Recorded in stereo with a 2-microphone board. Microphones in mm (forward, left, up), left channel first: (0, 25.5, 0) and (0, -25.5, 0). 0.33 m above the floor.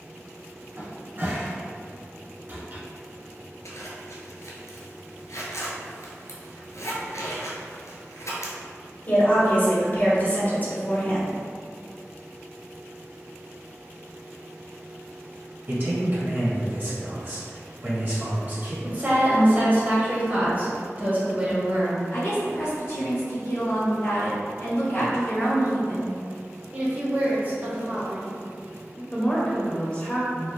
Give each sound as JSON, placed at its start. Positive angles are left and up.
{"t": 0.8, "sound": "a cupboard door", "side_deg": -35, "distance_m": 1.2}
{"t": 3.6, "sound": "a zipper", "side_deg": 75, "distance_m": 1.1}
{"t": 9.1, "sound": "a woman speaking", "side_deg": 35, "distance_m": 1.4}
{"t": 15.7, "sound": "a man speaking", "side_deg": -40, "distance_m": 1.7}
{"t": 18.8, "sound": "a woman speaking", "side_deg": -35, "distance_m": 1.4}
{"t": 22.1, "sound": "a woman speaking", "side_deg": 40, "distance_m": 1.9}
{"t": 26.7, "sound": "a woman speaking", "side_deg": -35, "distance_m": 1.5}
{"t": 29.1, "sound": "a woman speaking", "side_deg": 20, "distance_m": 1.0}